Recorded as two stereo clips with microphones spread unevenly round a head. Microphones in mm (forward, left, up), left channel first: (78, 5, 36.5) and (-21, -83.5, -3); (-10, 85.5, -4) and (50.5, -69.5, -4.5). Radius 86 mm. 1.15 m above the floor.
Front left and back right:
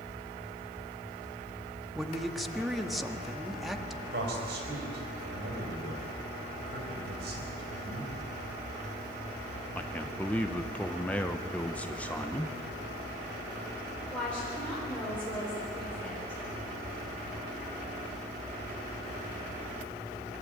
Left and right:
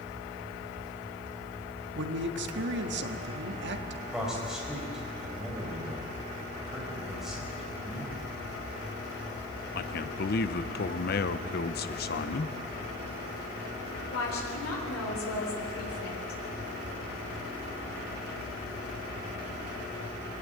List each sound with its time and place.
1.9 s a man speaking: 50° right, 1.6 m
4.1 s a man speaking: 155° right, 4.5 m
9.8 s a man speaking: 135° left, 1.0 m
14.1 s a woman speaking: 125° left, 4 m